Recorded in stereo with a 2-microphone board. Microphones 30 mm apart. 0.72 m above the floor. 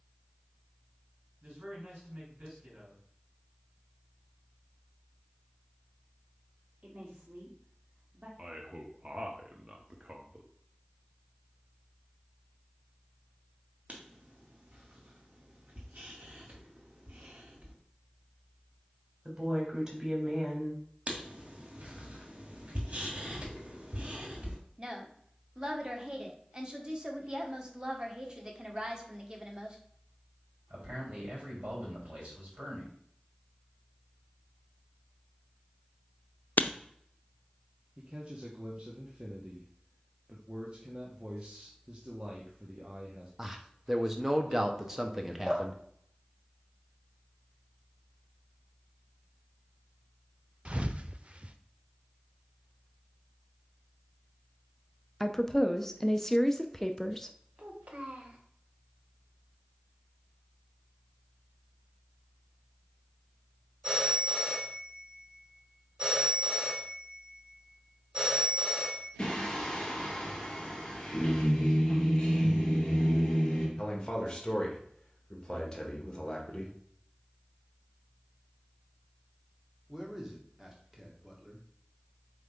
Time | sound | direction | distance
1.4 | a man speaking | 70° right (ahead or behind) | 4.5 m
6.8 | a woman speaking | 60° right (ahead or behind) | 2 m
8.4 | a man speaking | 45° right (ahead or behind) | 0.9 m
13.9 | writing | 55° right (ahead or behind) | 1.9 m
19.2 | a woman speaking | 25° right (ahead or behind) | 3 m
21.1 | writing | 45° right (ahead or behind) | 1.9 m
24.8 | a woman speaking | 30° right (ahead or behind) | 1.6 m
30.7 | a man speaking | 65° right (ahead or behind) | 4.5 m
36.6 | writing | 90° left | 0.5 m
38.0 | a man speaking | 40° right (ahead or behind) | 1.2 m
43.4 | a man speaking | 15° right (ahead or behind) | 1.0 m
45.5 | dripping | 20° right (ahead or behind) | 2 m
50.6 | a thud | 45° right (ahead or behind) | 0.5 m
55.2 | a woman speaking | 15° left (ahead or behind) | 0.5 m
57.6 | a child speaking | 60° right (ahead or behind) | 1.7 m
63.8 | a phone ringing | 30° right (ahead or behind) | 2 m
69.2 | singing | 25° left (ahead or behind) | 2.5 m
73.8 | a man speaking | 30° left (ahead or behind) | 2 m
79.9 | a man speaking | 15° right (ahead or behind) | 2.0 m